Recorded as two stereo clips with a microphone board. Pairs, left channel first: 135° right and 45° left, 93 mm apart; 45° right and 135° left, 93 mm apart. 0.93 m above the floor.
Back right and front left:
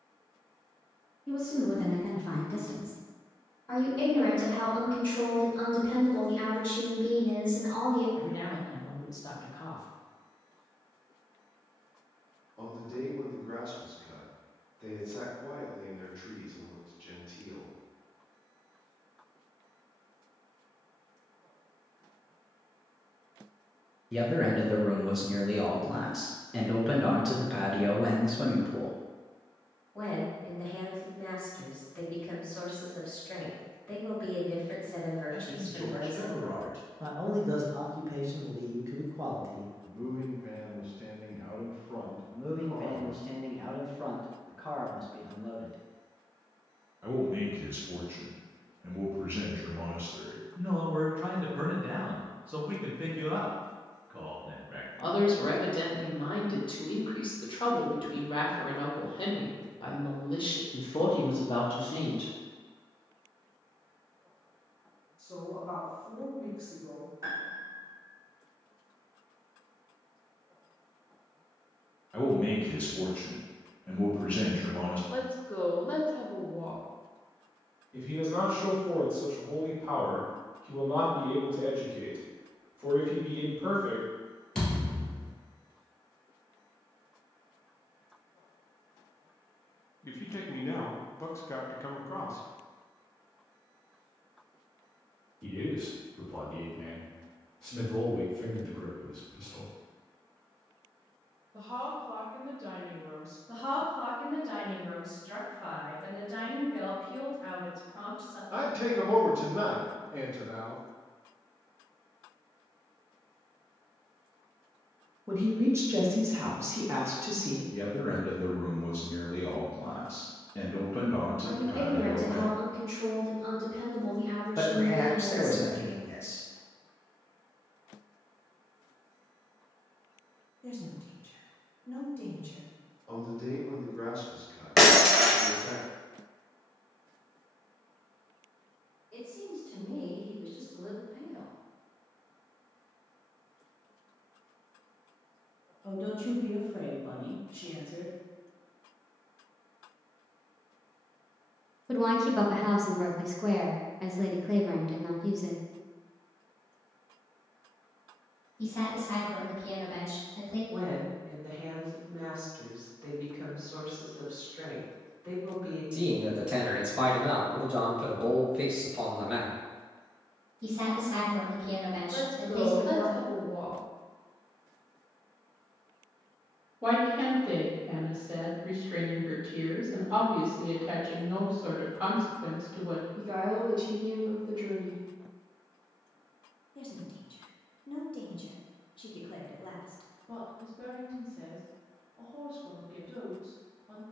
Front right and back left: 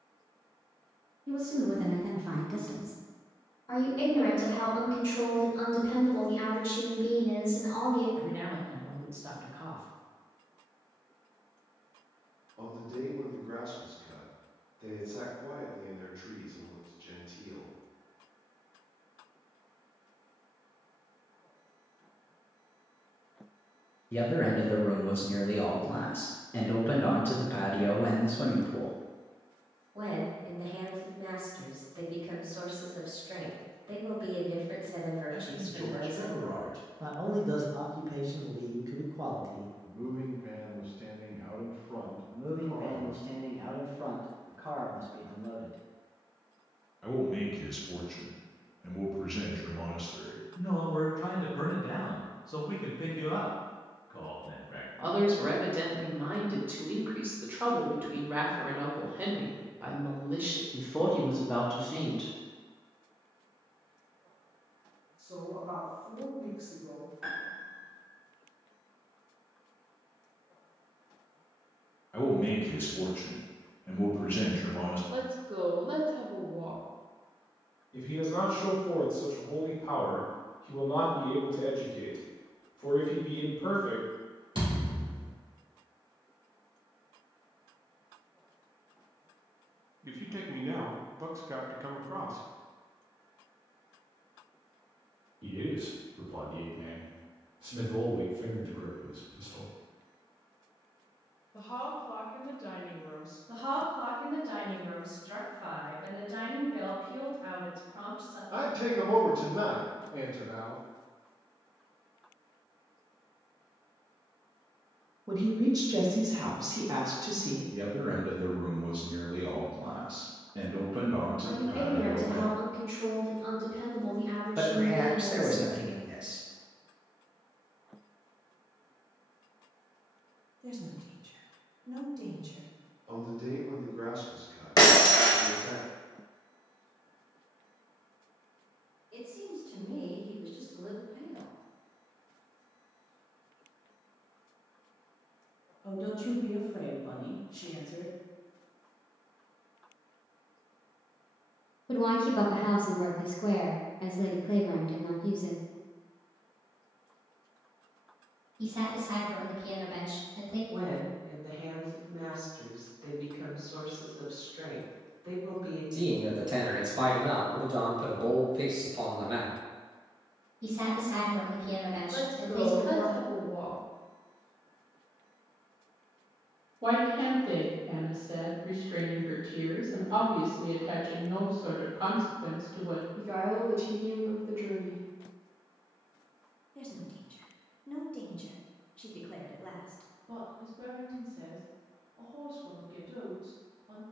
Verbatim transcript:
He was smooth and identifying distance. Are you ignorant of how uncontrolled and undependable the average human being is, and all the Every now and then one would stop to cough. On the day when the grass was cut, they had sat quietly in their trees and looked genteel. The other end of the room was nearly all glass, and opened onto the patio and the swimming pool. When, in the hands of masters, they become sources of strength, they will be a different set of I virtues think from George those of Everard. Not only does occupation lead to equality, The moving van was standing out in front. The moving car van was must- standing out in front. The car must be unloaded. I will make his fortune, and will present your monastery. No, we're trying to burn it down so we can pick you up, called Ned Ragnar. Others were evidently minded to increase the trouble between Raffer and Uncle Henry by malicious. He thought he was about to faint. So about four weeks ago, I will make his fortune, and will present your monastery. Let's go. Let's have a walk. if he does not show forth such holy power, he will not be able to educate. For if he be imperfect, If you take me now, Buck's got to come across. It is, replied the ape-man. Smith Oldwick fingered the grip with his pistol. The hall clock in the dining room. The hall clock in the dining room struck five, and the dining bell pealed out its prompt summons. I'd take him over tonight, answered Al. When he reached Jesse's house, he asked to see. The other end of the room was nearly all glass, and opened onto Are the you patio. ignorant of and... how uncontrolled and undependable the average But human being is? Perhaps there was nothing in this. There's no danger. No danger. On the day when the grass was cut, they had sat. It seems to me he was just a little pale. Oh, don't you be afraid, Bunny, she answered. But why keep up a house in Berkeley Square, as Lady Clavering did not use it? He sat beside her on the piano bench and played. When, in the hands of masters, they become sources of strength, they will be a... Seeing that the tenor had spied him out, Little John put a bold face upon the matter. He sat beside her on the piano bench Let's and go. Let's her. have a walk. Why can't they? Anna said, restraining her tears and obviously attaching no sort of consequence to what beguile the tedium of the journey. There's no danger. No danger, she declared at last. But, as Barrington says, a horse won't get loads on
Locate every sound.
1.3 s a woman speaking: 140° left, 1.2 m; by 3.0 s 80° right, 0.8 m
3.7 s a woman speaking: 70° right, 1.6 m
8.2 s a man speaking: 170° right, 0.8 m
12.6 s a man speaking: 150° left, 1.3 m
24.1 s a man speaking: 40° right, 0.5 m
29.9 s a woman speaking: 150° left, 2.0 m
35.3 s a man speaking: 105° left, 1.9 m
37.0 s a man speaking: 95° left, 0.7 m
39.8 s a man speaking: 95° left, 0.8 m
42.3 s a man speaking: 135° left, 0.8 m
47.0 s a man speaking: 40° left, 0.6 m
50.5 s a man speaking: 20° right, 0.8 m
55.0 s a woman speaking: 155° right, 0.8 m
60.7 s a woman speaking: 120° right, 0.6 m
65.2 s a woman speaking: 145° left, 1.3 m
67.2 s a piano: 60° left, 1.0 m
72.1 s a man speaking: 80° right, 0.9 m
75.1 s a woman speaking: 155° left, 0.7 m
77.9 s a man speaking: 25° right, 1.7 m
84.5 s a thud: 140° left, 1.9 m
90.0 s a man speaking: straight behind, 0.6 m
95.4 s a man speaking: 140° left, 1.9 m
101.5 s a woman speaking: 5° right, 1.2 m
103.5 s a woman speaking: 140° left, 1.3 m
108.5 s a man speaking: 105° left, 2.0 m
115.3 s a woman speaking: 100° left, 0.8 m
117.7 s a man speaking: 165° left, 0.6 m
121.4 s a woman speaking: 85° left, 1.1 m
124.6 s a man speaking: 155° right, 0.6 m
130.6 s a woman speaking: 165° left, 0.9 m
133.1 s a man speaking: 145° left, 1.9 m
134.8 s breaking glass: 45° right, 0.8 m
139.1 s a woman speaking: 150° left, 1.5 m
145.8 s a woman speaking: 75° right, 0.9 m
151.9 s a woman speaking: 45° right, 0.7 m
158.6 s a woman speaking: 170° left, 1.5 m
160.7 s a woman speaking: 115° left, 1.9 m
165.9 s a man speaking: 120° left, 0.9 m
170.6 s a woman speaking: 95° left, 1.7 m
172.1 s a woman speaking: 105° right, 1.0 m
176.8 s a woman speaking: 115° left, 1.9 m
183.2 s a woman speaking: 75° left, 1.2 m
186.8 s a woman speaking: 120° right, 0.8 m
190.3 s a woman speaking: 115° left, 1.3 m